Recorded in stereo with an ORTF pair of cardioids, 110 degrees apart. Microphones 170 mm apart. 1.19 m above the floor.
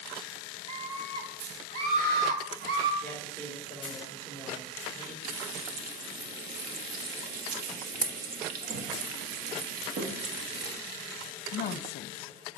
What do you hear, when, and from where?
0.7 s a scream: 45° right, 3 m; by 2.9 s 80° right, 3 m
3.0 s a man speaking: 45° right, 3 m
5.2 s frying: 65° right, 1.3 m
11.5 s a woman speaking: 55° left, 0.7 m